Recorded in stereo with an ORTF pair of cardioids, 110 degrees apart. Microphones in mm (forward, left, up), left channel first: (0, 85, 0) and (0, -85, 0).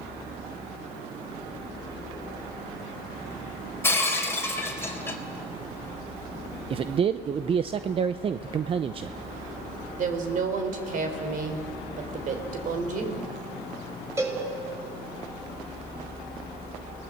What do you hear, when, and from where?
3.8 s breaking glass: 15° left, 3.5 m
6.7 s a man speaking: 35° right, 0.7 m
10.0 s a woman speaking: 55° right, 4.5 m
14.2 s a cowbell: 15° right, 7 m